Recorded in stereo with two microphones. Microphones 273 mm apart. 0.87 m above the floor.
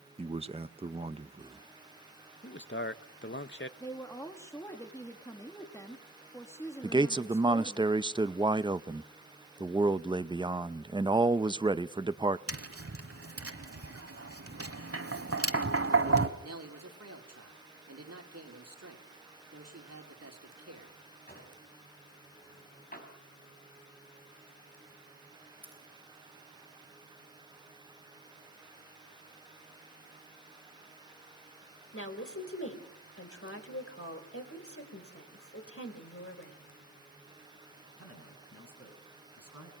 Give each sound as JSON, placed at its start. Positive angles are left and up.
{"t": 0.2, "sound": "a man speaking", "side_deg": -20, "distance_m": 0.6}
{"t": 2.4, "sound": "a man speaking", "side_deg": 40, "distance_m": 0.7}
{"t": 3.8, "sound": "a woman speaking", "side_deg": 10, "distance_m": 1.7}
{"t": 6.8, "sound": "a man speaking", "side_deg": -15, "distance_m": 0.5}
{"t": 12.5, "sound": "tapping", "side_deg": -55, "distance_m": 1.3}
{"t": 16.4, "sound": "a man speaking", "side_deg": -65, "distance_m": 2.5}
{"t": 21.3, "sound": "a drawer", "side_deg": 35, "distance_m": 4.5}
{"t": 25.6, "sound": "scissors", "side_deg": -35, "distance_m": 7.0}
{"t": 31.9, "sound": "a woman speaking", "side_deg": 50, "distance_m": 3.5}
{"t": 38.0, "sound": "a man speaking", "side_deg": 60, "distance_m": 8.5}